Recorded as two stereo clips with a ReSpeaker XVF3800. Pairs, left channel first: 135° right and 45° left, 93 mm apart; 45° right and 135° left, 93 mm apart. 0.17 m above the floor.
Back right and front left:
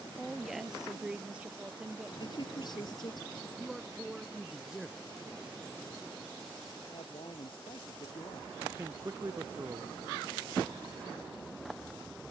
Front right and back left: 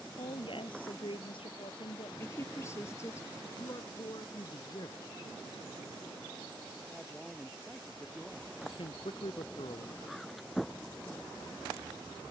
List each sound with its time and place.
0.2 s a woman speaking: 45° right; by 2.1 s 30° right
2.2 s a woman speaking: 100° right
3.6 s a man speaking: 40° right
6.9 s a man speaking: 135° right
8.6 s a man speaking: 15° right